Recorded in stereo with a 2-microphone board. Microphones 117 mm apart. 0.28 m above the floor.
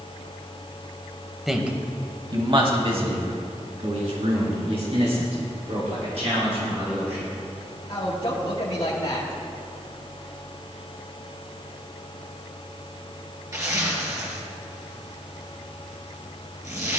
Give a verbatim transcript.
Think. You must visit him. Though he is ruined, he is innocent. Broke like a challenge from Alyosha. Oh, don't look at me like that.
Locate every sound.
1.5 s a man speaking: centre (ahead or behind), 1.2 m; by 7.3 s 65° right (ahead or behind), 6 m
7.9 s a man speaking: 50° left (ahead or behind), 2 m
13.5 s a zipper: 30° right (ahead or behind), 2.5 m